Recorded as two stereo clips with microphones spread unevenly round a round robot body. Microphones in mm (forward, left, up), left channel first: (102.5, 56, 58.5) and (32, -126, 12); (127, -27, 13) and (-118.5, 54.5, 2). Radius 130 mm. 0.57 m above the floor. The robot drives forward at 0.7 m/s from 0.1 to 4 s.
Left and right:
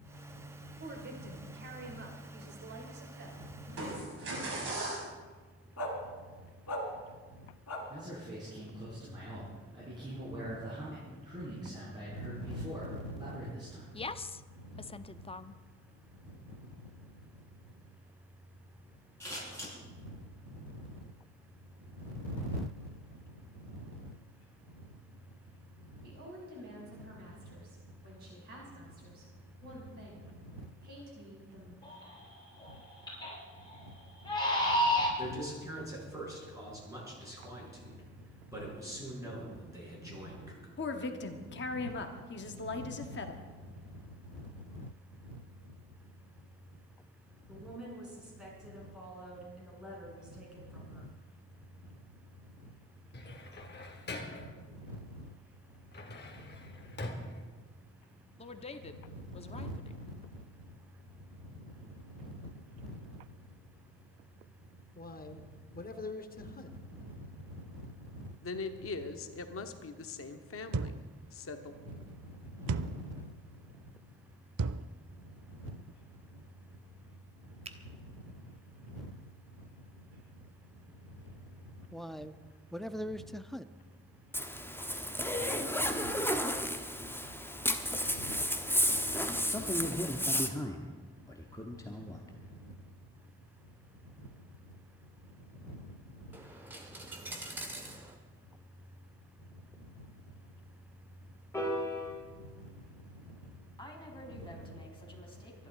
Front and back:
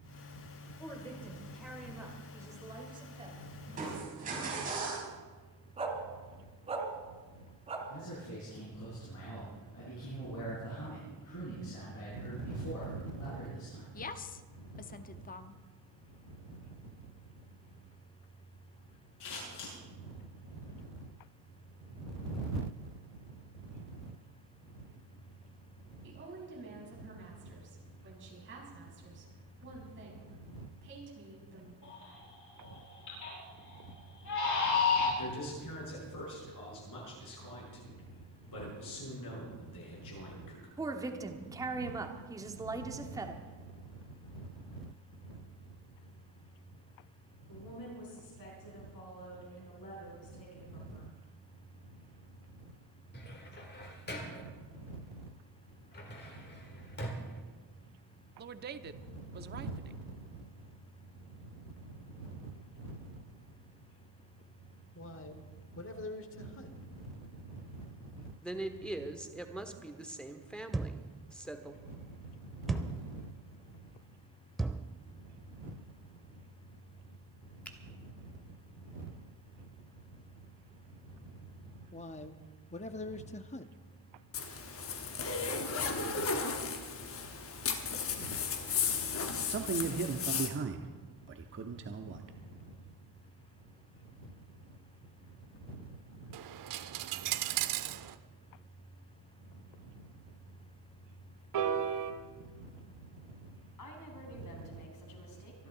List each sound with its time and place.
0.8 s a woman speaking: 95° right, 2.5 m; by 3.4 s 130° right, 3 m
3.7 s crushing: 135° right, 5 m; by 5.1 s 140° right, 5 m
5.8 s a dog barking: 95° left, 2.5 m
7.9 s a man speaking: 40° right, 6 m
13.9 s a woman speaking: 5° left, 0.6 m
19.2 s scissors: 10° right, 8.5 m
26.0 s a woman speaking: 150° right, 5.5 m
31.8 s a baby crying: straight ahead, 7.5 m
35.2 s a man speaking: 35° right, 7 m
40.8 s a woman speaking: 90° left, 1.4 m
47.5 s a woman speaking: 25° right, 5.5 m
53.1 s a cupboard door: 30° left, 1.8 m
58.4 s a woman speaking: 135° left, 0.8 m
65.0 s a man speaking: 20° left, 1.5 m
68.4 s a woman speaking: 70° left, 1.2 m
70.7 s a thud: 105° right, 0.5 m
77.7 s a finger snap: 105° right, 1.1 m
81.9 s a man speaking: 50° right, 0.6 m
84.3 s a zipper: 20° right, 1.2 m
89.5 s a man speaking: 150° left, 0.9 m
96.3 s a dropped coin: 170° left, 0.7 m
101.5 s a piano: 150° left, 1.6 m
103.8 s a woman speaking: straight ahead, 4 m